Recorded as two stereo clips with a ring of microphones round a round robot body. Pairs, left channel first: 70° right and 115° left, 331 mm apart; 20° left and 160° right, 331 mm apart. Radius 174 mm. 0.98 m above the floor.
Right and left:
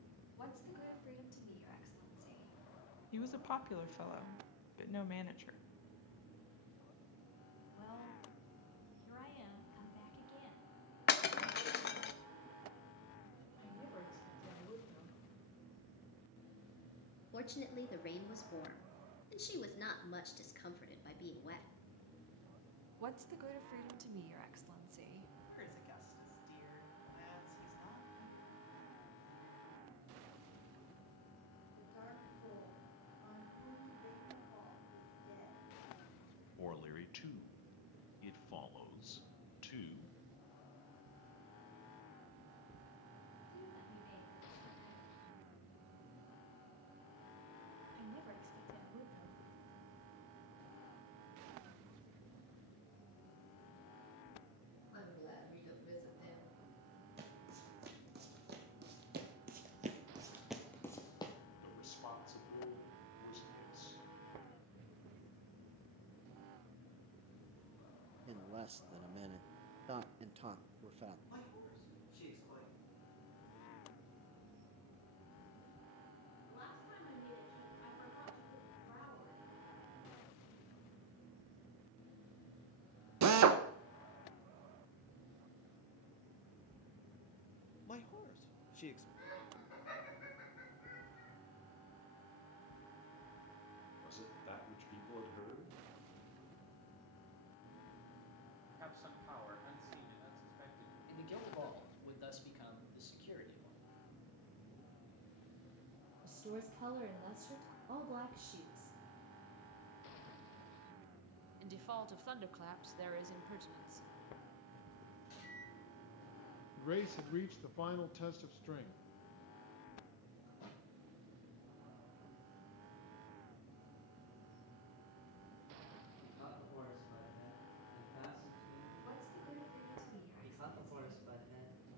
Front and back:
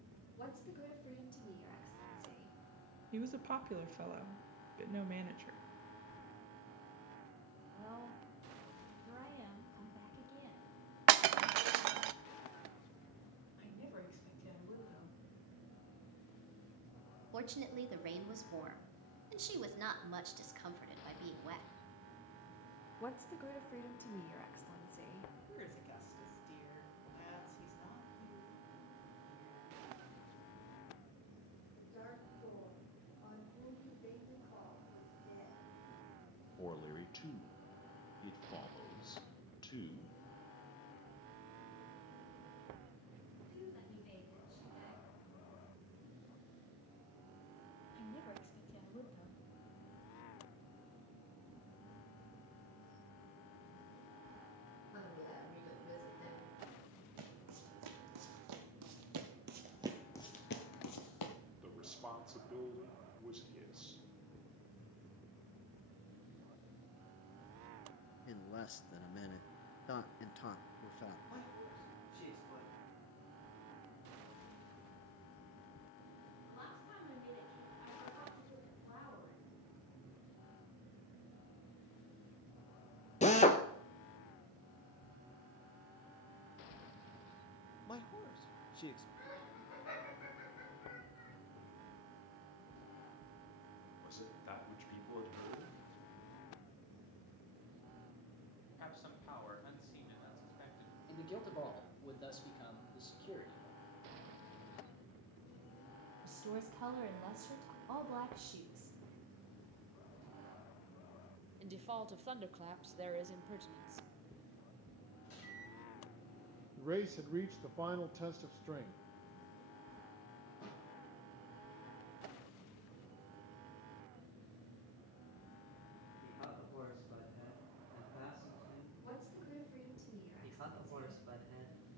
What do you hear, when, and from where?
0.4 s a woman speaking: 40° right, 3 m; by 2.6 s 75° right, 3 m
3.1 s a woman speaking: 90° right, 0.8 m
7.7 s a woman speaking: 80° right, 1.5 m
11.1 s breaking glass: 130° right, 0.5 m
13.6 s a woman speaking: 10° left, 4 m
17.3 s a woman speaking: 130° right, 1.6 m
23.0 s a woman speaking: 105° left, 1.0 m
25.5 s a woman speaking: 50° right, 2.5 m
31.8 s a woman speaking: 35° right, 7.5 m
36.6 s a man speaking: 55° right, 0.8 m
43.5 s a woman speaking: 30° right, 9 m
48.0 s a woman speaking: 95° left, 2 m
54.9 s a woman speaking: 20° right, 8.5 m
57.2 s footsteps: 175° left, 3.5 m; by 61.4 s 10° left, 1.6 m
61.6 s a man speaking: 70° right, 2.5 m
68.3 s a man speaking: 50° left, 0.5 m
71.3 s a man speaking: 20° right, 8.5 m
76.5 s a woman speaking: 10° right, 9 m
83.2 s a drill: 90° left, 1.1 m
87.9 s a man speaking: 35° right, 0.6 m
89.2 s laughter: 25° right, 5.5 m
94.0 s a man speaking: 5° left, 2 m
98.8 s a man speaking: 30° left, 3 m
101.1 s a man speaking: 55° right, 2 m
106.2 s a woman speaking: straight behind, 1.2 m
111.6 s a woman speaking: 135° left, 0.8 m
115.2 s a microwave: 5° right, 9.5 m
116.8 s a man speaking: 80° right, 0.6 m
120.5 s a thud: 40° right, 5.5 m
126.2 s a man speaking: 15° right, 3.5 m
129.0 s a woman speaking: 40° right, 9 m
130.4 s a man speaking: 150° left, 5 m